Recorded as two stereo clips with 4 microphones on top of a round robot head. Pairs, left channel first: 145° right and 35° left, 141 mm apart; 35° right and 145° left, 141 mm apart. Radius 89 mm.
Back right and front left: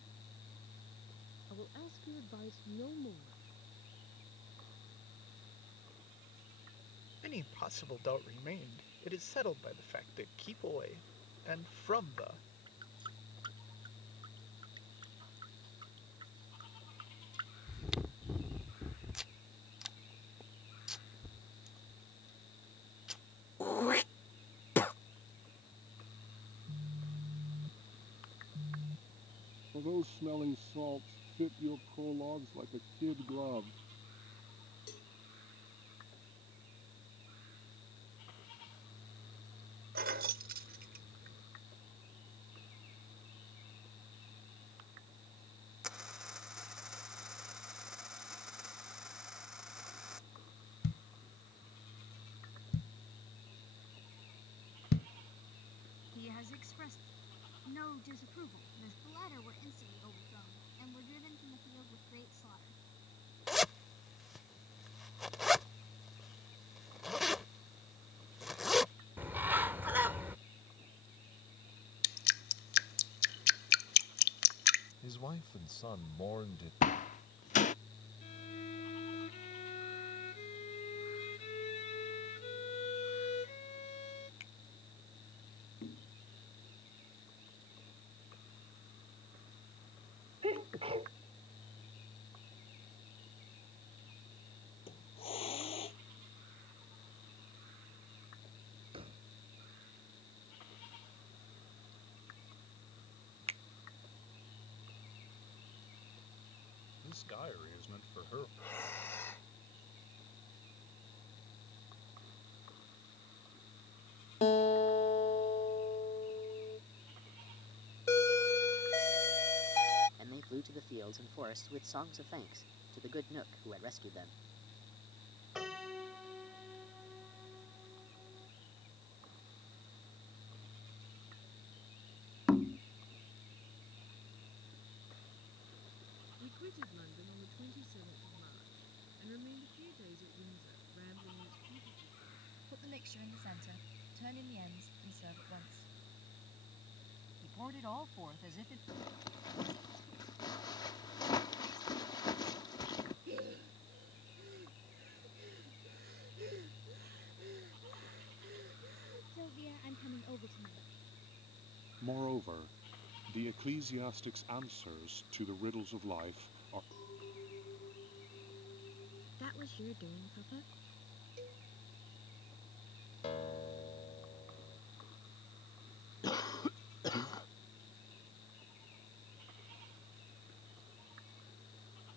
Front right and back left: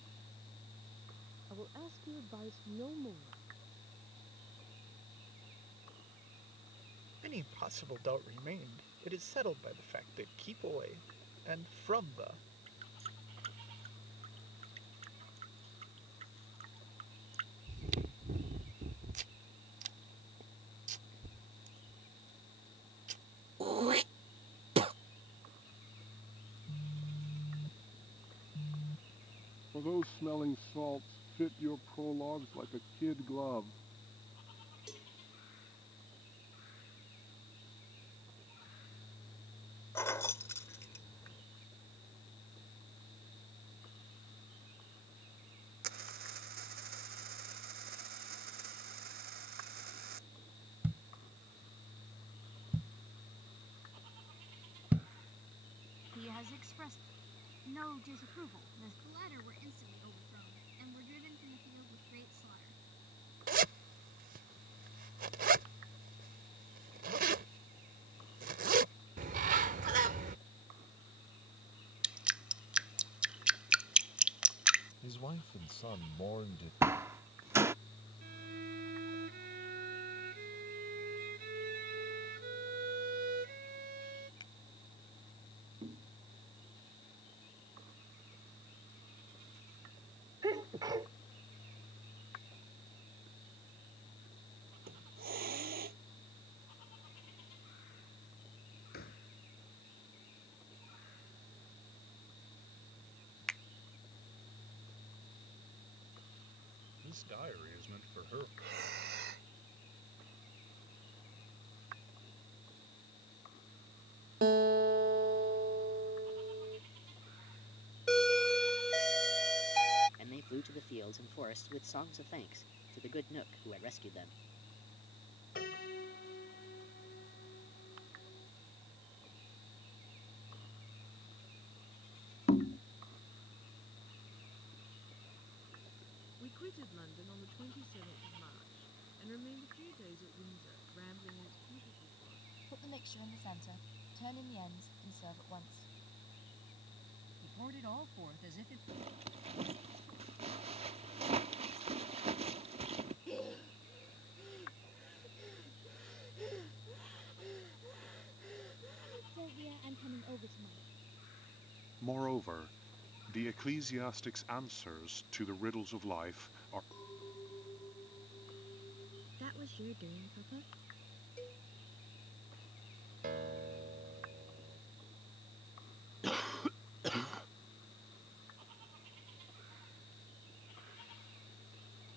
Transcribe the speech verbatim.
I will ask your advice no more. Any possible doubt remained, it is settled by the fact that keep away, and from the... Well, those smelling salts fit your prologues like a kid glove. He has expressed no disapproval. The latter were instantly overthrown, and were driven from the field with great slaughter. His wife and son mourned it. This diary is meant for her. And they flew to the fields and forests with songs of thanks to the good Nook who had rescued them. We quitted London on the twenty-seventh of March, and remained a few days at Windsor, rambling in its beautiful park. Put the mixture in the centre, turn in the ends, and serve at once. He poured it all forth as if it... Sylvia, I'm coming over tonight. Moreover, the ecclesiastic's answers to the riddles of life are... That was your doing, Papa?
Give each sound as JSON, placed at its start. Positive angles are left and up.
{"t": 1.5, "sound": "a woman speaking", "azimuth_deg": -145}
{"t": 7.2, "sound": "a man speaking", "azimuth_deg": 180}
{"t": 12.7, "sound": "a running tap", "azimuth_deg": 95}
{"t": 17.7, "sound": "chewing", "azimuth_deg": 120}
{"t": 23.6, "sound": "throat clearing", "azimuth_deg": 150}
{"t": 26.5, "sound": "a phone buzzing", "azimuth_deg": 10}
{"t": 29.7, "sound": "a man speaking", "azimuth_deg": 40}
{"t": 34.9, "sound": "a cowbell", "azimuth_deg": -130}
{"t": 40.0, "sound": "keys jangling", "azimuth_deg": 35}
{"t": 45.8, "sound": "a dropped coin", "azimuth_deg": 120}
{"t": 50.8, "sound": "a thud", "azimuth_deg": -135}
{"t": 56.1, "sound": "a woman speaking", "azimuth_deg": -130}
{"t": 59.0, "sound": "a woman speaking", "azimuth_deg": 150}
{"t": 63.5, "sound": "a zipper", "azimuth_deg": 125}
{"t": 69.2, "sound": "a bird", "azimuth_deg": 115}
{"t": 72.0, "sound": "dripping", "azimuth_deg": -130}
{"t": 75.0, "sound": "a man speaking", "azimuth_deg": -85}
{"t": 76.8, "sound": "a door slam", "azimuth_deg": -145}
{"t": 78.2, "sound": "a violin", "azimuth_deg": 170}
{"t": 84.4, "sound": "a finger snap", "azimuth_deg": -95}
{"t": 85.8, "sound": "knocking", "azimuth_deg": -160}
{"t": 90.4, "sound": "a sneeze", "azimuth_deg": 85}
{"t": 94.9, "sound": "a hiss", "azimuth_deg": 165}
{"t": 98.9, "sound": "a thud", "azimuth_deg": -15}
{"t": 103.5, "sound": "a finger snap", "azimuth_deg": 50}
{"t": 107.0, "sound": "a man speaking", "azimuth_deg": 170}
{"t": 108.6, "sound": "breathing", "azimuth_deg": 140}
{"t": 114.4, "sound": "a guitar", "azimuth_deg": 170}
{"t": 118.1, "sound": "a doorbell", "azimuth_deg": -115}
{"t": 120.2, "sound": "a man speaking", "azimuth_deg": -15}
{"t": 125.5, "sound": "a piano", "azimuth_deg": -50}
{"t": 132.5, "sound": "knocking", "azimuth_deg": -55}
{"t": 136.4, "sound": "a woman speaking", "azimuth_deg": 45}
{"t": 142.7, "sound": "a woman speaking", "azimuth_deg": 25}
{"t": 147.4, "sound": "a woman speaking", "azimuth_deg": 120}
{"t": 148.9, "sound": "a zipper", "azimuth_deg": 165}
{"t": 153.3, "sound": "breathing", "azimuth_deg": 50}
{"t": 159.3, "sound": "a woman speaking", "azimuth_deg": -165}
{"t": 162.0, "sound": "a man speaking", "azimuth_deg": 50}
{"t": 166.9, "sound": "a clink", "azimuth_deg": -110}
{"t": 169.4, "sound": "a woman speaking", "azimuth_deg": -175}
{"t": 171.4, "sound": "a cowbell", "azimuth_deg": 45}
{"t": 173.2, "sound": "a guitar", "azimuth_deg": 170}
{"t": 176.2, "sound": "a cough", "azimuth_deg": -125}